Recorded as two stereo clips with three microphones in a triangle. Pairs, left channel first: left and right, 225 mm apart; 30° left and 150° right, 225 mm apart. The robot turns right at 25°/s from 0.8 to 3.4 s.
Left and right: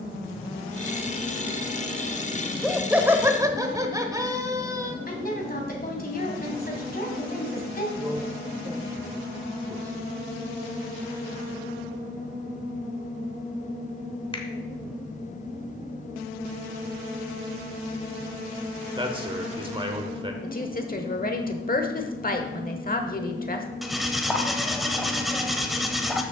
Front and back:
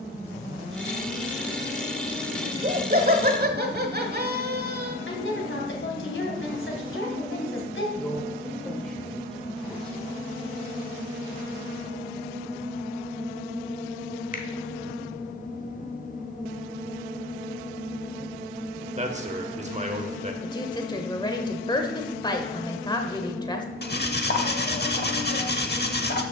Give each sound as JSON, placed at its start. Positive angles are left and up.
{"t": 2.4, "sound": "laughter", "azimuth_deg": 175, "distance_m": 1.2}
{"t": 5.1, "sound": "a woman speaking", "azimuth_deg": 50, "distance_m": 2.0}
{"t": 8.0, "sound": "a man speaking", "azimuth_deg": -50, "distance_m": 1.1}
{"t": 14.3, "sound": "a finger snap", "azimuth_deg": 40, "distance_m": 1.1}
{"t": 19.0, "sound": "a man speaking", "azimuth_deg": -135, "distance_m": 0.9}
{"t": 20.4, "sound": "a woman speaking", "azimuth_deg": 90, "distance_m": 1.1}
{"t": 23.8, "sound": "cutlery clinking", "azimuth_deg": 0, "distance_m": 0.9}